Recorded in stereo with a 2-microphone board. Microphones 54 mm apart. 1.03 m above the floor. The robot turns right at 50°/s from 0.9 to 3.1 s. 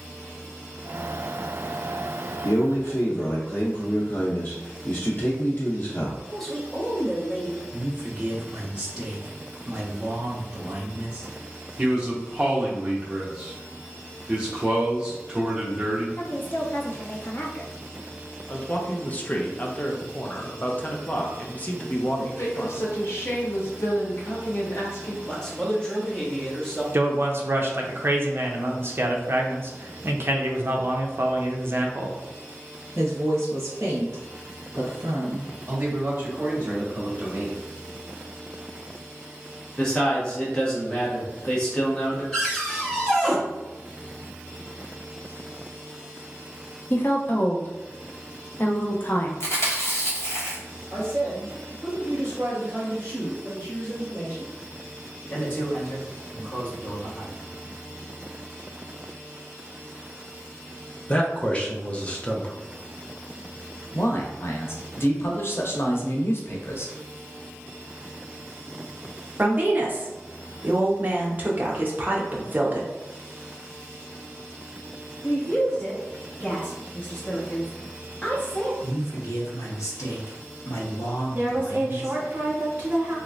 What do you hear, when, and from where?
2.5 s a man speaking: 105° left, 0.6 m; by 6.2 s 140° left, 0.6 m
6.3 s a woman speaking: 5° left (ahead or behind), 1.2 m
7.7 s a man speaking: 20° right (ahead or behind), 1.1 m
11.8 s a man speaking: 20° right (ahead or behind), 0.9 m
16.2 s a woman speaking: 40° left (ahead or behind), 0.5 m
18.5 s a man speaking: 30° left (ahead or behind), 0.6 m
22.2 s a woman speaking: 55° left (ahead or behind), 1.1 m
25.3 s a man speaking: 10° left (ahead or behind), 1.0 m
26.9 s a man speaking: 45° right (ahead or behind), 0.6 m
33.0 s a woman speaking: 50° right (ahead or behind), 1.0 m
35.7 s a man speaking: 40° right (ahead or behind), 1.7 m
39.8 s a man speaking: 15° left (ahead or behind), 1.3 m
42.3 s a cupboard door: 15° left (ahead or behind), 1.9 m
46.9 s a woman speaking: 40° left (ahead or behind), 0.5 m
49.4 s chewing: 60° left (ahead or behind), 1.1 m
50.9 s a man speaking: 50° right (ahead or behind), 1.9 m
55.3 s a man speaking: 35° left (ahead or behind), 2.0 m
61.1 s a man speaking: 25° left (ahead or behind), 0.6 m
63.9 s a man speaking: 50° left (ahead or behind), 0.7 m
69.4 s a woman speaking: 35° right (ahead or behind), 0.8 m
75.2 s a woman speaking: 35° left (ahead or behind), 0.9 m
78.8 s a man speaking: 75° left (ahead or behind), 1.1 m
81.3 s a woman speaking: 40° right (ahead or behind), 0.9 m